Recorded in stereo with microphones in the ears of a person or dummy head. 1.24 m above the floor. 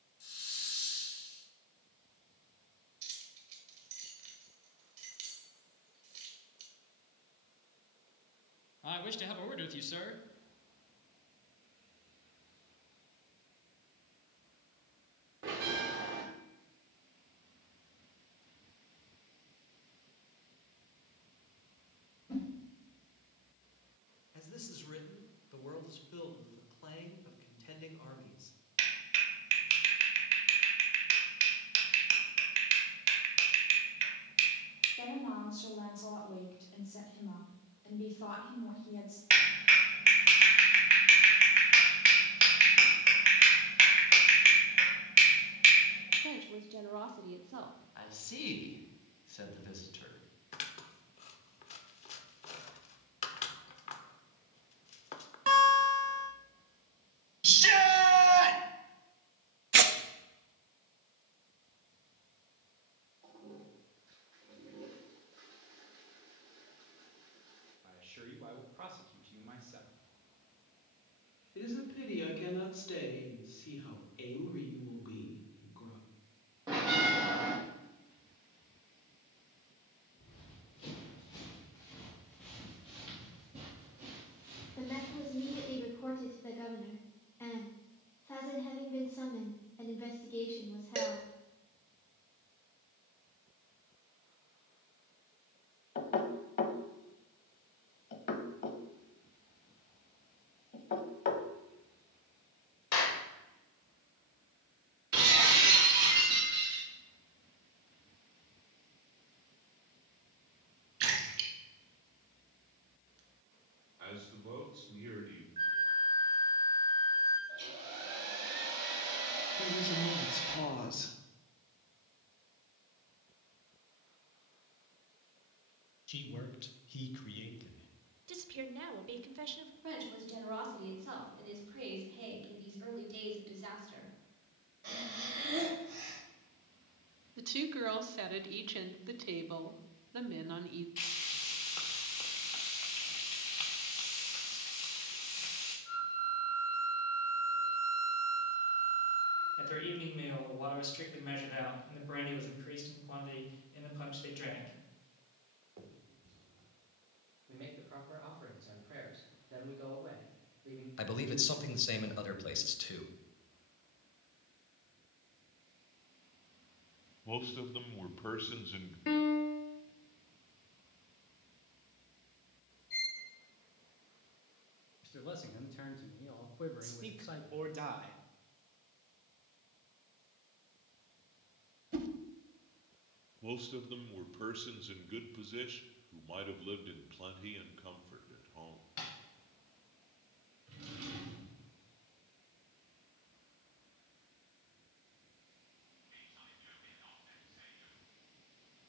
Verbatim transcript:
I wish to have a word with you, sir. As this is written, the world is filled with the clang of contending armies. Then anon Sir Launcelot waked, and set him up, and bethought him what he had French was generosity itself. I see, said the visitor. Shit! I assure you I will prosecute you myself. It is a pity I cannot stay and see how angry you will be, you grunt. The matter was immediately reported to the governor, and, Fazen having been summoned, an investigation was held. As to votes, we heard you. There was a moment's pause. She worked, he created. Disappeared now will be a confession of French was generosity itself, and his praise Haig in these early days of disaster. The two girls sat at each end of the table, the men on each. At their evening meal, the water was strictly measured out, and the brandy was increased in quantity in the punch they drank. We make the proper offerings and prayers, then we go away, leaving... I believe it's something the same in other places, too. Most of them were persons in... Mister Lessingham turned to me, all quivering Speak with excitement. Or die. Most of them were persons in good position who might have lived in plenty and comfort at home.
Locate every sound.
0.2 s a hiss: 70° left (ahead or behind), 2.5 m
3.0 s keys jangling: 75° right (ahead or behind), 1.4 m
8.8 s a man speaking: 40° left (ahead or behind), 0.7 m
15.4 s a bell: 45° right (ahead or behind), 1.1 m
22.3 s a whoosh: 20° left (ahead or behind), 2 m
24.3 s a man speaking: 70° left (ahead or behind), 1.2 m
28.8 s a clap: 75° right (ahead or behind), 1.0 m
35.0 s a woman speaking: 45° left (ahead or behind), 3 m
39.3 s a clap: 35° right (ahead or behind), 1.1 m
46.2 s a woman speaking: 70° right (ahead or behind), 0.5 m
48.0 s a woman speaking: 75° left (ahead or behind), 1.4 m
50.5 s scissors: 35° left (ahead or behind), 0.6 m
55.5 s a guitar: 40° right (ahead or behind), 1.2 m
57.4 s a shout: 55° right (ahead or behind), 1.1 m
59.7 s tearing paper: 50° right (ahead or behind), 0.5 m
63.2 s a toilet flushing: 60° right (ahead or behind), 1.6 m
67.8 s a man speaking: 40° right (ahead or behind), 1.3 m
71.5 s a woman speaking: 60° left (ahead or behind), 2.0 m
76.7 s a bell: 20° right (ahead or behind), 2.0 m
80.2 s running footsteps: 35° left (ahead or behind), 2.5 m; by 85.8 s 60° right (ahead or behind), 2.5 m
84.8 s a woman speaking: 10° left (ahead or behind), 1.1 m
91.0 s dishes clattering: 30° right (ahead or behind), 1.2 m
96.0 s knocking: 45° left (ahead or behind), 0.7 m
102.9 s a clap: 85° left, 1.5 m
105.1 s breaking glass: 50° right (ahead or behind), 2.5 m
111.0 s a splash: 70° right (ahead or behind), 2 m
114.0 s a man speaking: 55° right (ahead or behind), 3 m
115.6 s a flute: 35° right (ahead or behind), 0.7 m
117.5 s a hair dryer: 80° right, 2.5 m
119.6 s a woman speaking: 40° left (ahead or behind), 0.8 m
126.1 s a man speaking: 65° left (ahead or behind), 0.8 m
128.3 s a woman speaking: 65° right (ahead or behind), 0.8 m
129.8 s a woman speaking: 70° right (ahead or behind), 2.5 m
134.8 s breathing: 50° right (ahead or behind), 2 m
137.4 s a woman speaking: 85° right, 0.7 m
141.0 s frying: 30° left (ahead or behind), 0.8 m
145.8 s a flute: 65° left (ahead or behind), 2 m
149.6 s a man speaking: 60° left (ahead or behind), 2.0 m
155.8 s a finger snap: 85° right, 1.6 m
157.5 s a man speaking: 65° right (ahead or behind), 1.8 m
161.0 s a man speaking: 70° left (ahead or behind), 0.8 m
167.2 s a man speaking: 10° left (ahead or behind), 0.5 m
169.1 s a piano: 45° left (ahead or behind), 0.8 m
172.9 s a violin: 55° left (ahead or behind), 1.6 m
175.0 s a man speaking: 50° left (ahead or behind), 0.7 m
176.8 s a man speaking: 40° right (ahead or behind), 0.7 m
181.9 s a whoosh: 45° right (ahead or behind), 0.8 m
183.4 s a man speaking: 30° right (ahead or behind), 0.5 m
189.0 s tapping: 65° left (ahead or behind), 3 m
190.7 s a drawer: 70° right (ahead or behind), 1.9 m
196.1 s whispering: 20° right (ahead or behind), 0.6 m